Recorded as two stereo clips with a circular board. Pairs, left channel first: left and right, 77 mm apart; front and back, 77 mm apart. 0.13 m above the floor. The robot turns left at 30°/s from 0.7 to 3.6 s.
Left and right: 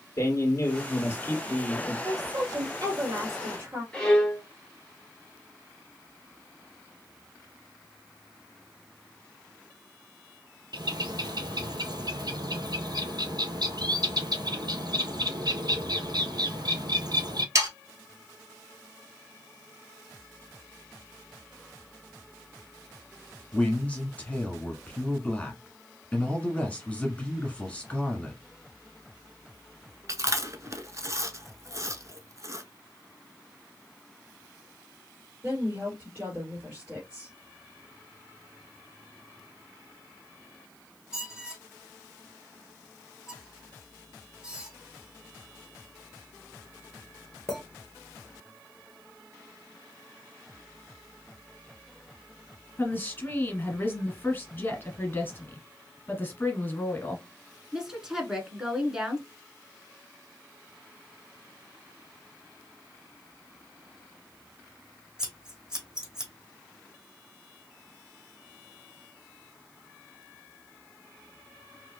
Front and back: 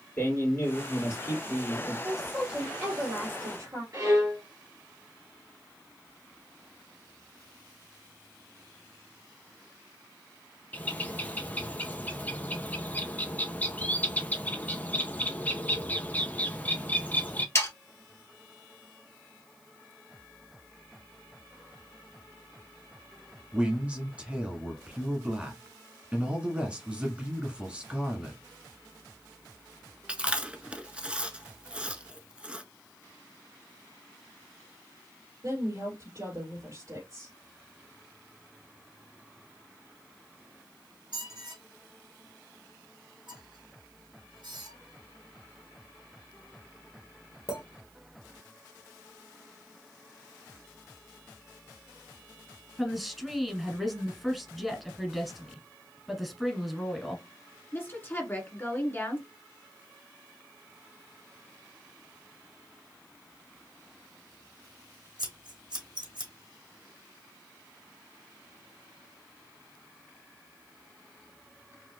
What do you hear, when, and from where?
0.2 s a man speaking: 60° left, 2 m; by 1.9 s 25° left, 2 m
2.0 s a woman speaking: 100° right, 2.5 m; by 3.8 s 145° right, 2.5 m
3.9 s a violin: 165° left, 2.5 m
10.7 s a bird: 70° right, 0.6 m
17.6 s sawing: 50° right, 1.4 m
23.5 s a man speaking: 135° left, 1.7 m
30.1 s chewing: 110° right, 0.6 m
35.4 s a woman speaking: 155° right, 2.5 m
41.1 s a squeak: 170° right, 2 m
47.5 s a clink: 10° left, 1.3 m
52.8 s a woman speaking: 95° left, 1.1 m
57.7 s a woman speaking: 15° right, 1.3 m
65.2 s scissors: 170° right, 2.5 m